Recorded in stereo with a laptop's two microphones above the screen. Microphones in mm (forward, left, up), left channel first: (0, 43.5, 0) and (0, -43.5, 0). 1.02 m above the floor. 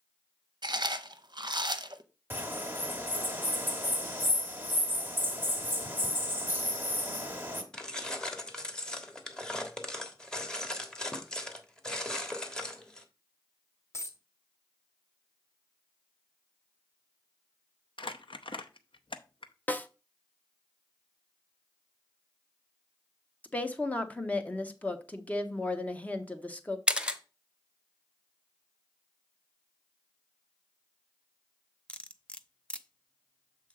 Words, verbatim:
Space will not permit in this book to give more than a hint of the scope.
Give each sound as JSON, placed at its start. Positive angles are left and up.
{"t": 0.6, "sound": "chewing", "side_deg": -55, "distance_m": 0.6}
{"t": 2.3, "sound": "a bird", "side_deg": -25, "distance_m": 1.0}
{"t": 7.7, "sound": "keys jangling", "side_deg": 10, "distance_m": 1.4}
{"t": 13.9, "sound": "a dropped coin", "side_deg": 35, "distance_m": 1.0}
{"t": 18.0, "sound": "crumpling", "side_deg": 80, "distance_m": 0.7}
{"t": 19.7, "sound": "a snare drum", "side_deg": 20, "distance_m": 0.6}
{"t": 23.4, "sound": "a woman speaking", "side_deg": 20, "distance_m": 0.8}
{"t": 26.9, "sound": "a camera shutter", "side_deg": -10, "distance_m": 0.7}
{"t": 31.9, "sound": "cutlery clinking", "side_deg": 15, "distance_m": 0.6}